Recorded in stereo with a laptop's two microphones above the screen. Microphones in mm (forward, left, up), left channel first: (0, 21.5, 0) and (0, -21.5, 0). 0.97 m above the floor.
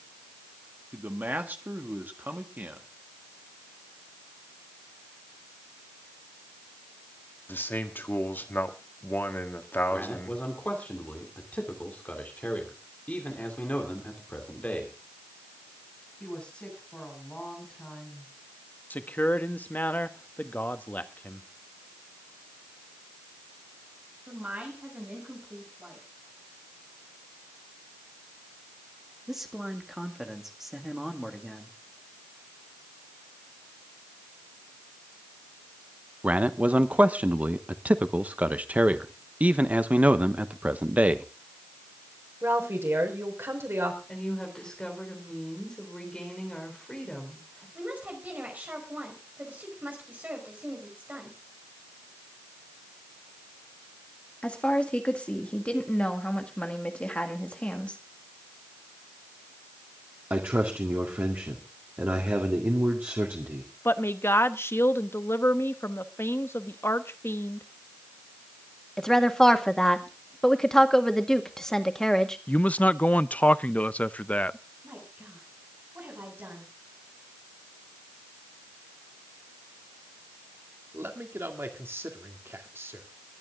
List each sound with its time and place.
0.9 s a man speaking: 45° right (ahead or behind), 1.5 m
7.5 s a man speaking: 50° left (ahead or behind), 1.8 m
9.9 s a man speaking: 40° left (ahead or behind), 2.5 m
16.2 s a woman speaking: 25° left (ahead or behind), 6 m
18.9 s a man speaking: 40° left (ahead or behind), 1.4 m
24.3 s a woman speaking: 35° right (ahead or behind), 6.5 m
29.3 s a man speaking: 5° right (ahead or behind), 1.6 m
36.2 s a man speaking: 35° right (ahead or behind), 1.0 m
42.4 s a woman speaking: 75° right (ahead or behind), 4.5 m
44.1 s a woman speaking: 20° left (ahead or behind), 4 m
47.8 s a woman speaking: 40° right (ahead or behind), 4.5 m
54.4 s a woman speaking: 30° left (ahead or behind), 1.8 m
60.3 s a man speaking: 55° right (ahead or behind), 2 m
63.9 s a woman speaking: 70° left (ahead or behind), 0.9 m
69.0 s a woman speaking: 10° left (ahead or behind), 1.8 m
72.5 s a man speaking: 35° left (ahead or behind), 0.5 m
74.8 s a woman speaking: 55° right (ahead or behind), 6.5 m
80.9 s a man speaking: 70° right (ahead or behind), 2.5 m